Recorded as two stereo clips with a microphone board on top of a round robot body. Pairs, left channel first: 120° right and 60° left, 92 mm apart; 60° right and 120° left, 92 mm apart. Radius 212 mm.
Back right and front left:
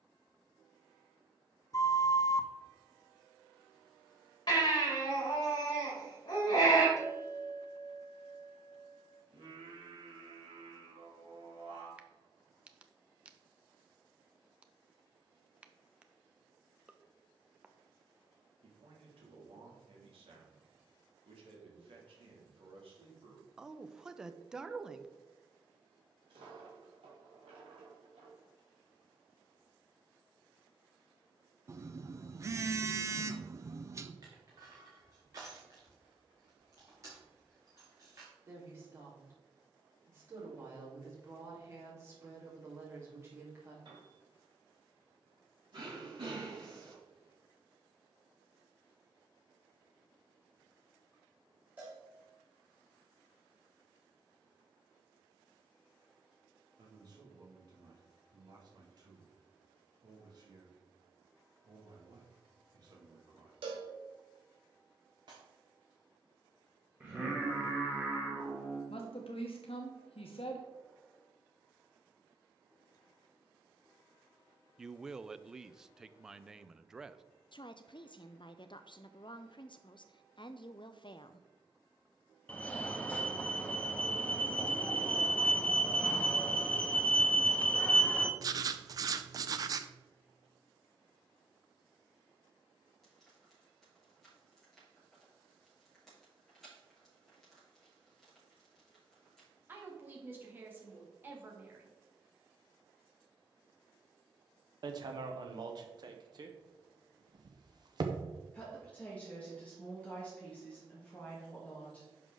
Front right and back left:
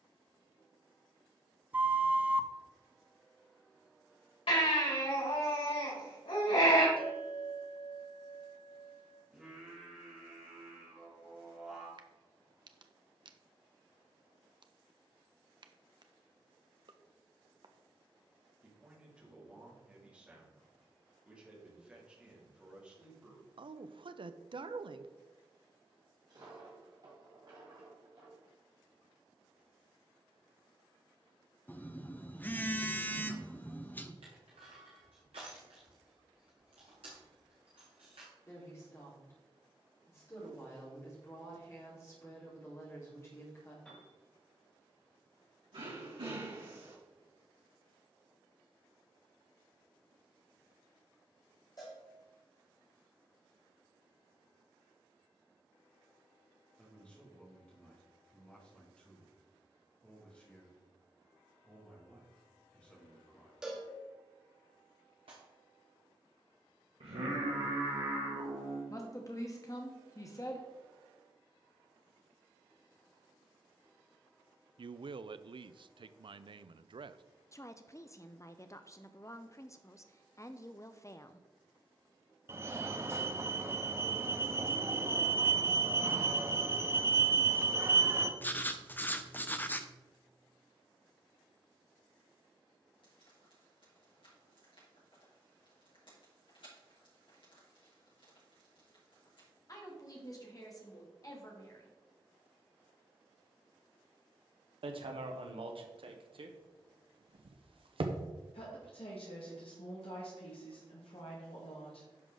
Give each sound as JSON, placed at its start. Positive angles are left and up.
{"t": 1.7, "sound": "a flute", "azimuth_deg": -170, "distance_m": 0.8}
{"t": 4.5, "sound": "a baby crying", "azimuth_deg": -75, "distance_m": 4.0}
{"t": 7.0, "sound": "a bell", "azimuth_deg": -70, "distance_m": 1.2}
{"t": 9.3, "sound": "singing", "azimuth_deg": 35, "distance_m": 2.5}
{"t": 12.0, "sound": "a crack", "azimuth_deg": 135, "distance_m": 1.0}
{"t": 18.6, "sound": "a man speaking", "azimuth_deg": 40, "distance_m": 3.0}
{"t": 23.6, "sound": "a woman speaking", "azimuth_deg": 145, "distance_m": 0.7}
{"t": 26.3, "sound": "a dropped coin", "azimuth_deg": 80, "distance_m": 1.8}
{"t": 31.7, "sound": "a phone buzzing", "azimuth_deg": 10, "distance_m": 0.9}
{"t": 34.2, "sound": "crushing", "azimuth_deg": 110, "distance_m": 0.6}
{"t": 38.5, "sound": "a woman speaking", "azimuth_deg": 0, "distance_m": 4.0}
{"t": 43.9, "sound": "a piano", "azimuth_deg": 20, "distance_m": 1.8}
{"t": 45.7, "sound": "throat clearing", "azimuth_deg": 95, "distance_m": 4.5}
{"t": 51.8, "sound": "a cowbell", "azimuth_deg": -15, "distance_m": 1.0}
{"t": 56.8, "sound": "a man speaking", "azimuth_deg": 20, "distance_m": 2.0}
{"t": 63.6, "sound": "a cowbell", "azimuth_deg": 35, "distance_m": 1.3}
{"t": 65.3, "sound": "a pop", "azimuth_deg": 100, "distance_m": 0.7}
{"t": 67.0, "sound": "singing", "azimuth_deg": 135, "distance_m": 1.4}
{"t": 68.9, "sound": "a man speaking", "azimuth_deg": -115, "distance_m": 1.0}
{"t": 74.8, "sound": "a man speaking", "azimuth_deg": 145, "distance_m": 0.6}
{"t": 77.5, "sound": "a woman speaking", "azimuth_deg": -110, "distance_m": 0.6}
{"t": 82.5, "sound": "a fire alarm", "azimuth_deg": 170, "distance_m": 1.2}
{"t": 88.4, "sound": "writing", "azimuth_deg": 10, "distance_m": 0.6}
{"t": 93.0, "sound": "frying", "azimuth_deg": -30, "distance_m": 5.0}
{"t": 99.7, "sound": "a woman speaking", "azimuth_deg": -10, "distance_m": 2.0}
{"t": 104.8, "sound": "hammering", "azimuth_deg": 100, "distance_m": 1.1}
{"t": 108.5, "sound": "a woman speaking", "azimuth_deg": -45, "distance_m": 1.5}